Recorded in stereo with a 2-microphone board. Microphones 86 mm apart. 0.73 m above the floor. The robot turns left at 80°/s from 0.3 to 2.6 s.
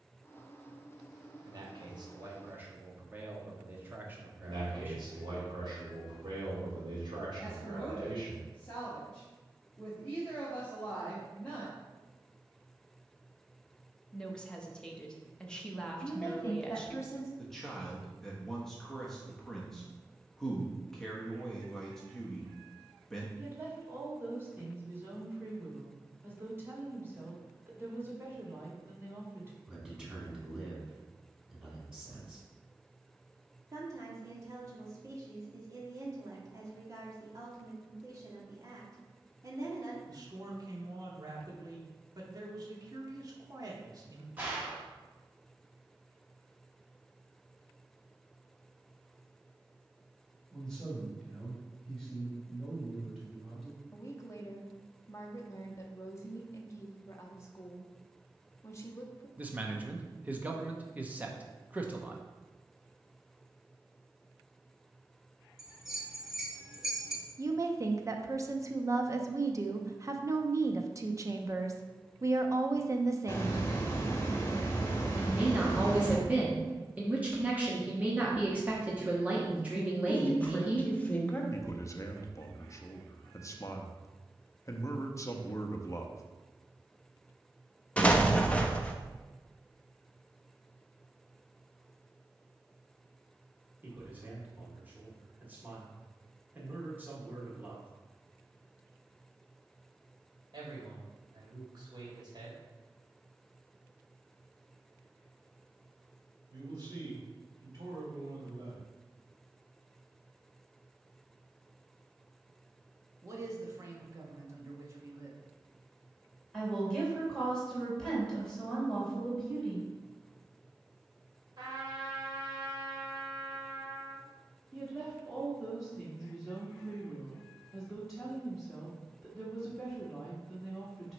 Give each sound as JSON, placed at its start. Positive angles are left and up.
{"t": 1.5, "sound": "a man speaking", "azimuth_deg": -60, "distance_m": 1.1}
{"t": 4.4, "sound": "a man speaking", "side_deg": -65, "distance_m": 1.9}
{"t": 7.4, "sound": "a woman speaking", "side_deg": 15, "distance_m": 1.4}
{"t": 14.1, "sound": "a woman speaking", "side_deg": 10, "distance_m": 0.8}
{"t": 16.0, "sound": "a woman speaking", "side_deg": 30, "distance_m": 1.3}
{"t": 17.4, "sound": "a man speaking", "side_deg": 5, "distance_m": 1.0}
{"t": 23.4, "sound": "a woman speaking", "side_deg": -30, "distance_m": 2.0}
{"t": 29.7, "sound": "a man speaking", "side_deg": -10, "distance_m": 2.5}
{"t": 33.7, "sound": "a woman speaking", "side_deg": -40, "distance_m": 1.6}
{"t": 40.1, "sound": "a man speaking", "side_deg": -50, "distance_m": 1.3}
{"t": 44.4, "sound": "a gunshot", "side_deg": -20, "distance_m": 1.7}
{"t": 50.5, "sound": "a man speaking", "side_deg": 5, "distance_m": 3.0}
{"t": 53.9, "sound": "a woman speaking", "side_deg": 35, "distance_m": 0.9}
{"t": 59.4, "sound": "a man speaking", "side_deg": -20, "distance_m": 0.7}
{"t": 65.6, "sound": "a bell", "side_deg": -5, "distance_m": 1.1}
{"t": 67.4, "sound": "a woman speaking", "side_deg": -35, "distance_m": 0.6}
{"t": 73.3, "sound": "a hiss", "side_deg": 30, "distance_m": 1.0}
{"t": 75.2, "sound": "a woman speaking", "side_deg": -15, "distance_m": 1.0}
{"t": 80.1, "sound": "a woman speaking", "side_deg": 15, "distance_m": 1.1}
{"t": 81.5, "sound": "a man speaking", "side_deg": 35, "distance_m": 0.6}
{"t": 88.0, "sound": "an explosion", "side_deg": 15, "distance_m": 0.6}
{"t": 93.8, "sound": "a man speaking", "side_deg": -20, "distance_m": 1.6}
{"t": 100.5, "sound": "a man speaking", "side_deg": -60, "distance_m": 2.5}
{"t": 106.5, "sound": "a man speaking", "side_deg": -55, "distance_m": 3.0}
{"t": 113.2, "sound": "a man speaking", "side_deg": -35, "distance_m": 1.1}
{"t": 116.5, "sound": "a woman speaking", "side_deg": 5, "distance_m": 3.0}
{"t": 121.6, "sound": "a trumpet", "side_deg": -60, "distance_m": 2.0}
{"t": 124.7, "sound": "a woman speaking", "side_deg": 5, "distance_m": 1.1}